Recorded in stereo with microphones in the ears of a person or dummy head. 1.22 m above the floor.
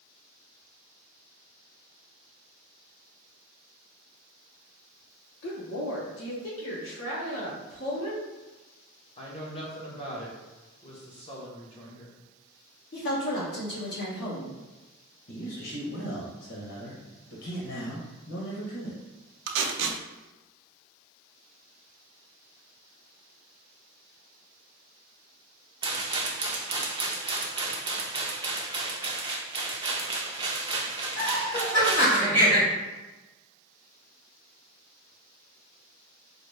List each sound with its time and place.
5.4 s a woman speaking: 60° left (ahead or behind), 0.5 m; by 8.3 s 75° left (ahead or behind), 1.9 m
9.2 s a woman speaking: 30° left (ahead or behind), 0.9 m
12.9 s a woman speaking: 50° left (ahead or behind), 1.1 m
15.3 s a man speaking: 75° left (ahead or behind), 0.9 m
19.5 s tape being pulled: 65° right (ahead or behind), 0.5 m
25.8 s a rattle: 25° right (ahead or behind), 0.6 m
31.2 s laughter: 40° left (ahead or behind), 1.9 m